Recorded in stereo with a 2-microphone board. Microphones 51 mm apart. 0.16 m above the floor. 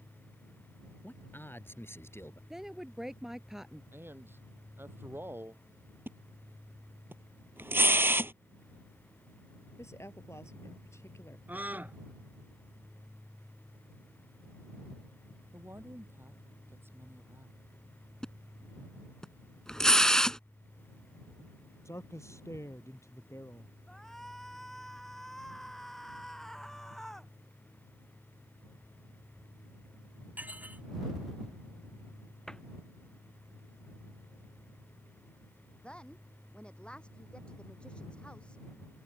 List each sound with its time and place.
1.0 s a man speaking: 40° left (ahead or behind); by 2.4 s 60° left (ahead or behind)
2.5 s a woman speaking: 5° right (ahead or behind)
3.9 s a man speaking: 50° right (ahead or behind)
6.1 s a splash: 50° right (ahead or behind)
9.8 s a woman speaking: 65° left (ahead or behind)
11.5 s a scream: 35° right (ahead or behind)
15.5 s a woman speaking: 50° right (ahead or behind)
18.2 s a splash: 10° left (ahead or behind)
21.9 s a man speaking: 70° left (ahead or behind)
23.9 s a shout: 10° left (ahead or behind)
30.4 s dishes clattering: 30° right (ahead or behind)
32.5 s a cupboard door: 15° left (ahead or behind)
35.8 s a woman speaking: 20° left (ahead or behind)